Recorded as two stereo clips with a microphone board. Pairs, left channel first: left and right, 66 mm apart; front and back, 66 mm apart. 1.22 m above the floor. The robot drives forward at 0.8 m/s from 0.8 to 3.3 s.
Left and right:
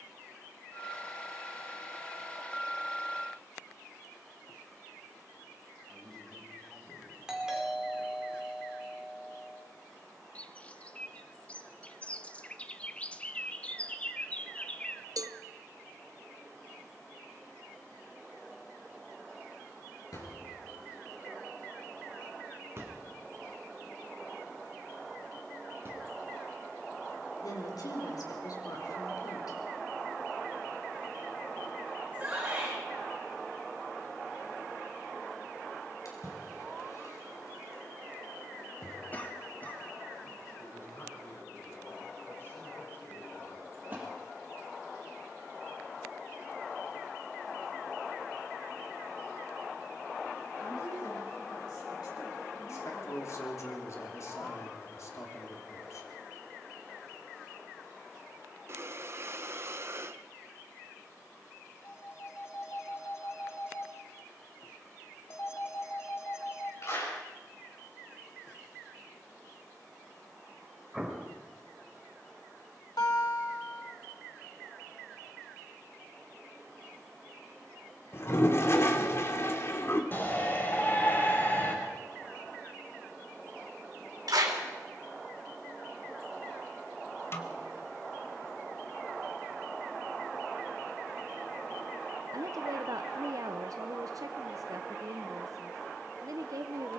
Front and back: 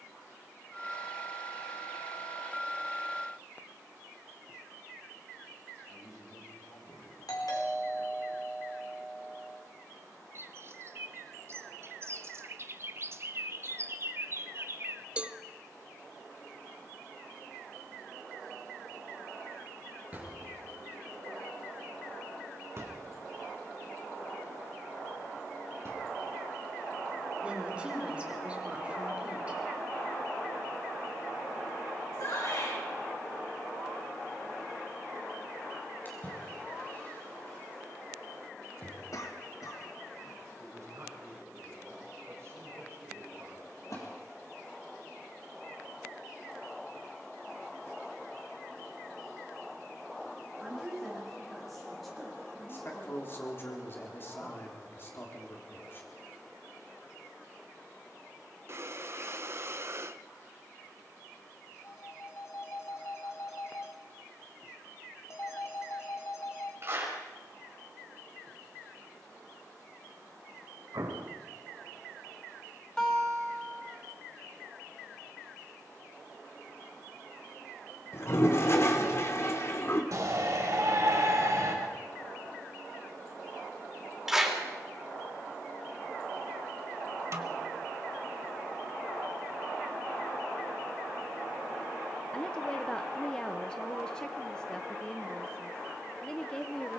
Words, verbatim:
There are two lanes for this platform point. Spectral soldier was at his side, stopping the approach. I had to wait about three hours while he was checking the stuff with the invoices, and then he gave me a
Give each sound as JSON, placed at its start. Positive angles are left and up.
{"t": 5.9, "sound": "a man speaking", "azimuth_deg": 10, "distance_m": 9.0}
{"t": 7.3, "sound": "a doorbell", "azimuth_deg": -10, "distance_m": 4.5}
{"t": 10.3, "sound": "a bird", "azimuth_deg": 155, "distance_m": 0.7}
{"t": 15.2, "sound": "a cowbell", "azimuth_deg": -110, "distance_m": 0.7}
{"t": 20.1, "sound": "a thud", "azimuth_deg": 115, "distance_m": 7.0}
{"t": 22.8, "sound": "a thud", "azimuth_deg": -140, "distance_m": 3.0}
{"t": 27.4, "sound": "a woman speaking", "azimuth_deg": 110, "distance_m": 5.0}
{"t": 32.1, "sound": "a shout", "azimuth_deg": -25, "distance_m": 6.0}
{"t": 36.0, "sound": "a splash", "azimuth_deg": 60, "distance_m": 5.5}
{"t": 39.1, "sound": "a cough", "azimuth_deg": 25, "distance_m": 2.5}
{"t": 40.6, "sound": "a man speaking", "azimuth_deg": 130, "distance_m": 6.5}
{"t": 43.9, "sound": "a splash", "azimuth_deg": -25, "distance_m": 5.5}
{"t": 50.6, "sound": "a woman speaking", "azimuth_deg": 90, "distance_m": 7.5}
{"t": 52.7, "sound": "a man speaking", "azimuth_deg": 50, "distance_m": 3.5}
{"t": 58.7, "sound": "breathing", "azimuth_deg": -135, "distance_m": 0.8}
{"t": 61.8, "sound": "a phone ringing", "azimuth_deg": 45, "distance_m": 2.0}
{"t": 66.8, "sound": "a clap", "azimuth_deg": 130, "distance_m": 6.0}
{"t": 70.9, "sound": "an explosion", "azimuth_deg": -175, "distance_m": 2.5}
{"t": 73.0, "sound": "a guitar", "azimuth_deg": 80, "distance_m": 4.0}
{"t": 78.1, "sound": "a toilet flushing", "azimuth_deg": 40, "distance_m": 1.8}
{"t": 80.1, "sound": "a shout", "azimuth_deg": 150, "distance_m": 5.5}
{"t": 84.3, "sound": "a clap", "azimuth_deg": -95, "distance_m": 3.5}
{"t": 87.3, "sound": "a snare drum", "azimuth_deg": 140, "distance_m": 1.5}
{"t": 92.3, "sound": "a woman speaking", "azimuth_deg": -80, "distance_m": 0.7}